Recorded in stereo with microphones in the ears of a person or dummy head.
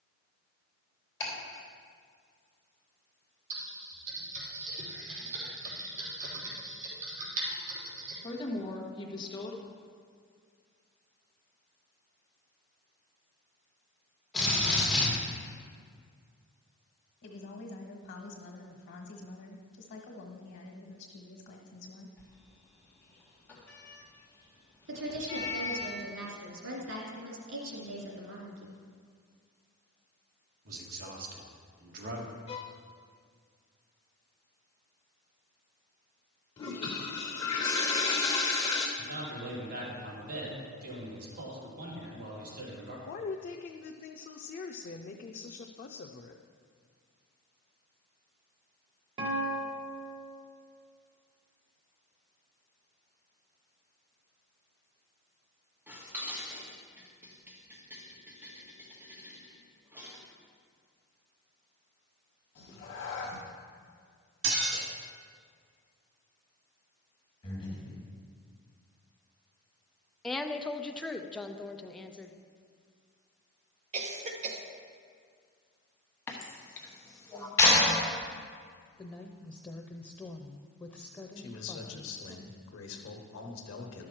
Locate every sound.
1.2 s ticking: 20° left (ahead or behind), 3.5 m
3.5 s typing on a keyboard: 50° right (ahead or behind), 3 m
8.2 s a woman speaking: 25° left (ahead or behind), 1.6 m
14.3 s a drill: centre (ahead or behind), 3.5 m
17.2 s a woman speaking: 65° left (ahead or behind), 1.4 m
22.2 s a sliding door: 10° left (ahead or behind), 2 m
24.9 s a woman speaking: 80° right, 2.5 m
30.6 s a man speaking: 60° right (ahead or behind), 1.7 m
32.5 s a violin: 35° left (ahead or behind), 0.6 m
36.6 s a toilet flushing: 25° left (ahead or behind), 0.8 m
39.0 s a man speaking: 60° right (ahead or behind), 3 m
43.1 s a woman speaking: 45° left (ahead or behind), 0.5 m
49.2 s a guitar: 35° right (ahead or behind), 1.4 m
55.9 s dishes clattering: 10° right (ahead or behind), 1.8 m
62.5 s a cat meowing: 30° left (ahead or behind), 1.1 m
64.4 s dishes clattering: 70° right (ahead or behind), 2 m
67.4 s breathing: 30° left (ahead or behind), 3 m
70.2 s a woman speaking: 5° left (ahead or behind), 0.6 m
73.9 s a cough: 40° right (ahead or behind), 1.4 m
76.3 s a running tap: 10° left (ahead or behind), 1.1 m
77.6 s a clap: 15° left (ahead or behind), 4 m
79.0 s a woman speaking: 15° left (ahead or behind), 0.5 m
81.4 s a man speaking: 75° left (ahead or behind), 1.3 m